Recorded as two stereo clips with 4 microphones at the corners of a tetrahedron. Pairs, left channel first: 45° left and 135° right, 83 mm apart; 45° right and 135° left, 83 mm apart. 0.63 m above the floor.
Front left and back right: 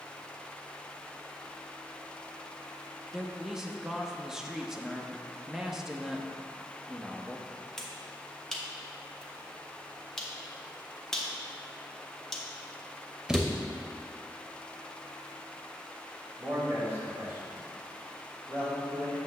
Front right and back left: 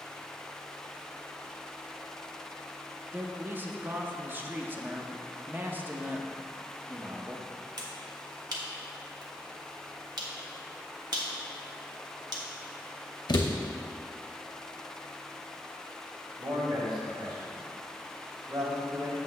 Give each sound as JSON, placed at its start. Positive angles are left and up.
{"t": 3.1, "sound": "a man speaking", "azimuth_deg": 150, "distance_m": 0.7}
{"t": 7.8, "sound": "a finger snap", "azimuth_deg": 130, "distance_m": 1.2}
{"t": 13.3, "sound": "a thud", "azimuth_deg": -55, "distance_m": 0.5}
{"t": 16.4, "sound": "a man speaking", "azimuth_deg": 165, "distance_m": 2.5}